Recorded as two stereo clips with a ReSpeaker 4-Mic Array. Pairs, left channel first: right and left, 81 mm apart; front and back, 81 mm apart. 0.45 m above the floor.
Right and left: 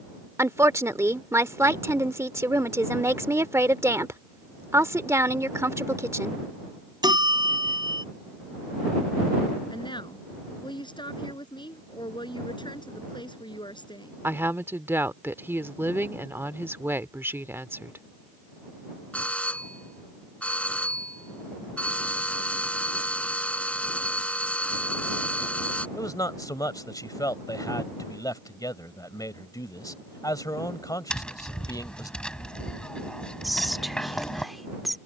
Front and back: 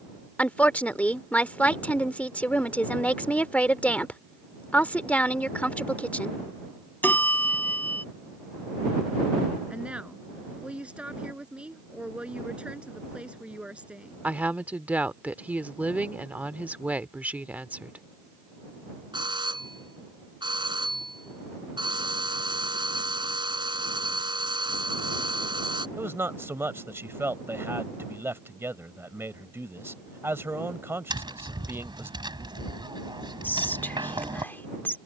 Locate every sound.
0.4 s a woman speaking: 60° left
7.0 s a bell: 65° left
9.7 s a woman speaking: 105° right
14.2 s a woman speaking: 125° left
19.1 s a doorbell: 165° right
26.0 s a man speaking: 125° right
31.1 s tapping: 170° right
33.4 s whispering: straight ahead